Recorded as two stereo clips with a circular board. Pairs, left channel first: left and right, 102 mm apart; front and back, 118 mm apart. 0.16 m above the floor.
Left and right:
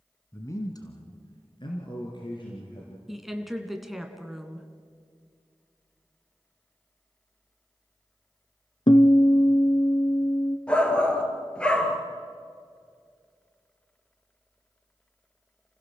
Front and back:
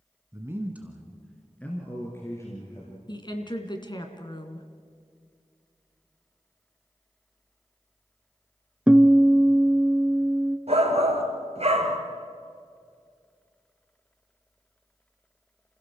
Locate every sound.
0.3 s a man speaking: 135° left, 1.9 m; by 3.0 s 55° left, 3.5 m
3.1 s a woman speaking: straight ahead, 2.0 m
8.9 s a guitar: 100° left, 1.0 m
10.7 s a shout: 170° left, 3 m